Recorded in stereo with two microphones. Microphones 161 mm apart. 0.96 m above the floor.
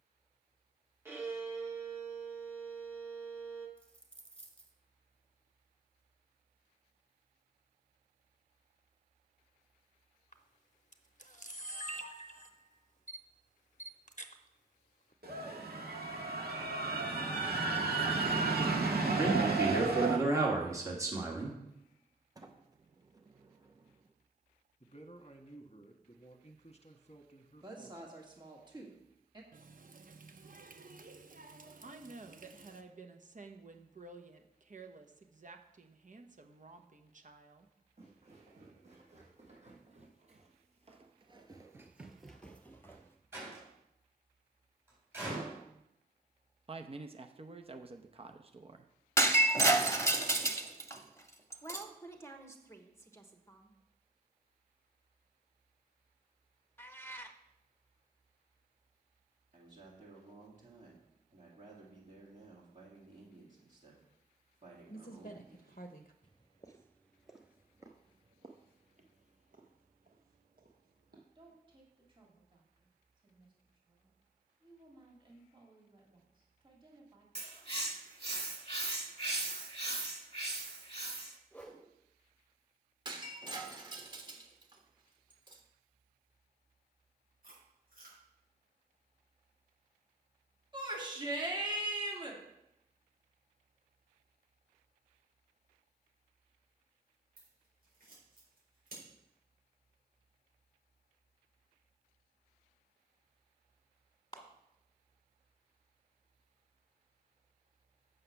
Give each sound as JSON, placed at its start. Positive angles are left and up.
{"t": 1.1, "sound": "a violin", "side_deg": -15, "distance_m": 1.3}
{"t": 3.8, "sound": "a dropped coin", "side_deg": 5, "distance_m": 1.6}
{"t": 10.3, "sound": "a camera shutter", "side_deg": 50, "distance_m": 0.7}
{"t": 15.2, "sound": "a scream", "side_deg": -75, "distance_m": 1.7}
{"t": 19.2, "sound": "a man speaking", "side_deg": -20, "distance_m": 2.0}
{"t": 22.4, "sound": "a sliding door", "side_deg": -25, "distance_m": 0.9}
{"t": 24.8, "sound": "a man speaking", "side_deg": 40, "distance_m": 1.1}
{"t": 27.6, "sound": "a woman speaking", "side_deg": -25, "distance_m": 1.7}
{"t": 29.5, "sound": "a running tap", "side_deg": -60, "distance_m": 0.7}
{"t": 31.8, "sound": "a woman speaking", "side_deg": -50, "distance_m": 0.9}
{"t": 38.0, "sound": "footsteps", "side_deg": -45, "distance_m": 3.5}
{"t": 43.3, "sound": "a door slam", "side_deg": -15, "distance_m": 4.5}
{"t": 46.7, "sound": "a man speaking", "side_deg": -35, "distance_m": 0.7}
{"t": 49.2, "sound": "breaking glass", "side_deg": 20, "distance_m": 0.8}
{"t": 51.6, "sound": "a woman speaking", "side_deg": 15, "distance_m": 1.1}
{"t": 56.8, "sound": "a cat meowing", "side_deg": 15, "distance_m": 0.7}
{"t": 59.5, "sound": "a man speaking", "side_deg": -50, "distance_m": 2.0}
{"t": 64.9, "sound": "a woman speaking", "side_deg": 55, "distance_m": 0.7}
{"t": 66.2, "sound": "footsteps", "side_deg": 35, "distance_m": 1.1}
{"t": 71.3, "sound": "a woman speaking", "side_deg": -30, "distance_m": 2.0}
{"t": 77.3, "sound": "a bird", "side_deg": 35, "distance_m": 1.3}
{"t": 81.5, "sound": "a whoosh", "side_deg": 5, "distance_m": 4.0}
{"t": 83.0, "sound": "breaking glass", "side_deg": -30, "distance_m": 1.2}
{"t": 87.4, "sound": "chewing", "side_deg": -65, "distance_m": 5.0}
{"t": 90.7, "sound": "a shout", "side_deg": -30, "distance_m": 3.0}
{"t": 97.4, "sound": "scissors", "side_deg": -70, "distance_m": 4.5}
{"t": 104.3, "sound": "a clap", "side_deg": 25, "distance_m": 1.7}